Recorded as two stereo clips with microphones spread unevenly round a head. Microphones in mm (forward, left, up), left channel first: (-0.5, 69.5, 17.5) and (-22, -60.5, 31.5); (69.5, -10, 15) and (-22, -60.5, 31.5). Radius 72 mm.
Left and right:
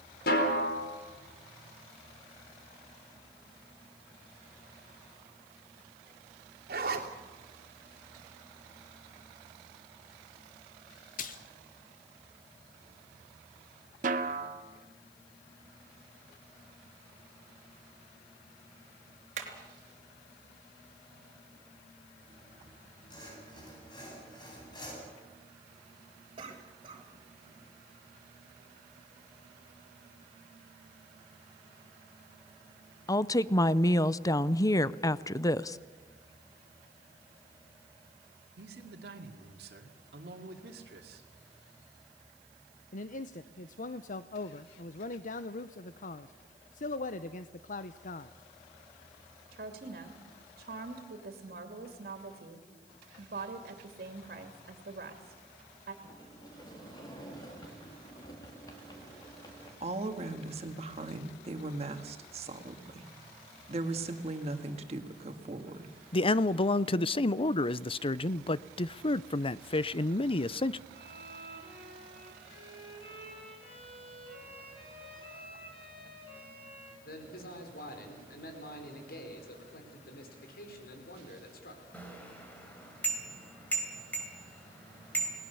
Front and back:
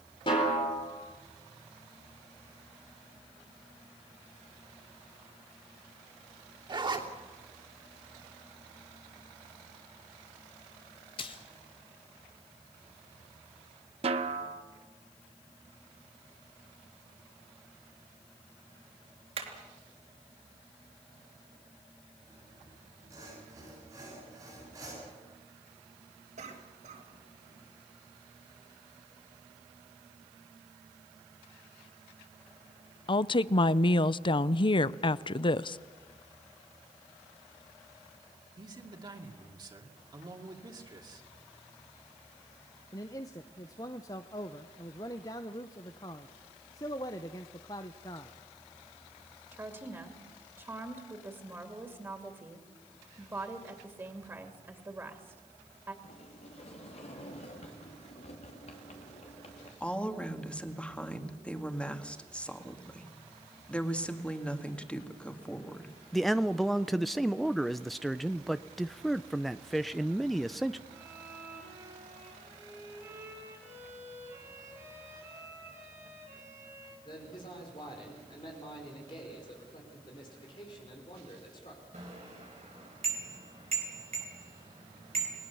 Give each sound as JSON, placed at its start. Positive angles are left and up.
{"t": 0.3, "sound": "a snare drum", "azimuth_deg": 85, "distance_m": 4.5}
{"t": 6.7, "sound": "a zipper", "azimuth_deg": -110, "distance_m": 3.0}
{"t": 11.2, "sound": "a splash", "azimuth_deg": 70, "distance_m": 1.6}
{"t": 14.0, "sound": "a snare drum", "azimuth_deg": -125, "distance_m": 1.2}
{"t": 19.4, "sound": "hammering", "azimuth_deg": -135, "distance_m": 4.0}
{"t": 22.3, "sound": "sawing", "azimuth_deg": 140, "distance_m": 9.5}
{"t": 26.4, "sound": "a cough", "azimuth_deg": -150, "distance_m": 6.5}
{"t": 33.1, "sound": "a woman speaking", "azimuth_deg": 25, "distance_m": 0.5}
{"t": 38.6, "sound": "a man speaking", "azimuth_deg": -105, "distance_m": 2.5}
{"t": 42.9, "sound": "a man speaking", "azimuth_deg": 85, "distance_m": 0.7}
{"t": 49.5, "sound": "a woman speaking", "azimuth_deg": -80, "distance_m": 2.5}
{"t": 56.0, "sound": "a sliding door", "azimuth_deg": 20, "distance_m": 3.0}
{"t": 59.8, "sound": "a woman speaking", "azimuth_deg": -50, "distance_m": 2.0}
{"t": 66.1, "sound": "a man speaking", "azimuth_deg": 110, "distance_m": 0.6}
{"t": 70.9, "sound": "a violin", "azimuth_deg": 130, "distance_m": 7.0}
{"t": 77.0, "sound": "a man speaking", "azimuth_deg": 85, "distance_m": 4.5}
{"t": 81.9, "sound": "a bicycle bell", "azimuth_deg": 160, "distance_m": 4.0}